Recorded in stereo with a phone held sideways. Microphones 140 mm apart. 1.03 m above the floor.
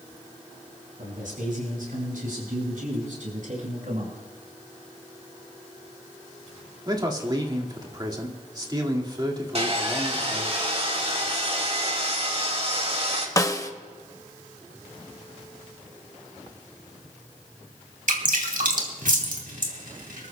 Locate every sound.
1.0 s a man speaking: 75° right (ahead or behind), 7 m; by 4.2 s 65° right (ahead or behind), 5.5 m
6.8 s a man speaking: 30° right (ahead or behind), 2.0 m
9.6 s sawing: 45° right (ahead or behind), 2 m
13.4 s a snare drum: 25° left (ahead or behind), 1.0 m
18.1 s dripping: 75° right (ahead or behind), 2.5 m